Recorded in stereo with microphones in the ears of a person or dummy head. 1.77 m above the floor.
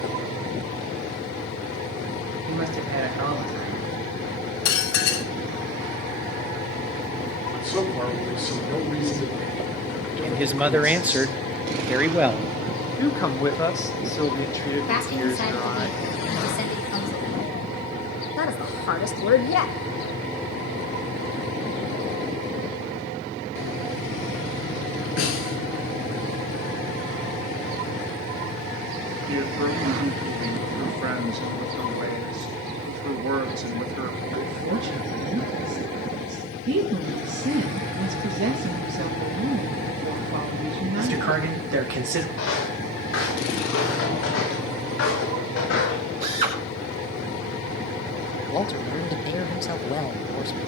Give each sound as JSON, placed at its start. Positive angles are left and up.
{"t": 2.5, "sound": "a man speaking", "side_deg": -85, "distance_m": 3.0}
{"t": 4.7, "sound": "dishes clattering", "side_deg": 80, "distance_m": 5.5}
{"t": 7.5, "sound": "a man speaking", "side_deg": -10, "distance_m": 5.0}
{"t": 10.2, "sound": "a man speaking", "side_deg": -5, "distance_m": 0.7}
{"t": 13.0, "sound": "a man speaking", "side_deg": 20, "distance_m": 1.2}
{"t": 14.9, "sound": "a woman speaking", "side_deg": 45, "distance_m": 3.5}
{"t": 18.4, "sound": "a woman speaking", "side_deg": 70, "distance_m": 0.7}
{"t": 25.2, "sound": "a snare drum", "side_deg": 85, "distance_m": 9.5}
{"t": 29.3, "sound": "a man speaking", "side_deg": -80, "distance_m": 3.5}
{"t": 34.3, "sound": "a woman speaking", "side_deg": -65, "distance_m": 2.5}
{"t": 41.0, "sound": "a man speaking", "side_deg": -75, "distance_m": 1.8}
{"t": 42.4, "sound": "footsteps", "side_deg": 75, "distance_m": 9.5}
{"t": 46.2, "sound": "a drill", "side_deg": -45, "distance_m": 5.5}
{"t": 48.5, "sound": "a man speaking", "side_deg": 25, "distance_m": 1.1}